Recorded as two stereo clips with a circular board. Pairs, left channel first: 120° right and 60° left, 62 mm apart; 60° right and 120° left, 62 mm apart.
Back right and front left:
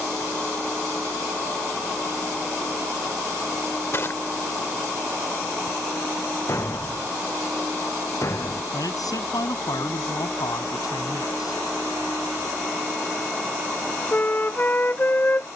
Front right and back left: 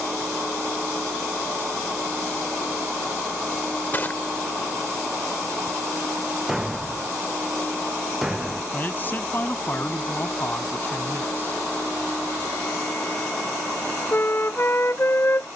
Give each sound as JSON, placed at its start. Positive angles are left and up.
{"t": 3.9, "sound": "crushing", "azimuth_deg": -100}
{"t": 6.5, "sound": "a thud", "azimuth_deg": -155}
{"t": 8.7, "sound": "a man speaking", "azimuth_deg": -115}
{"t": 14.1, "sound": "a flute", "azimuth_deg": -75}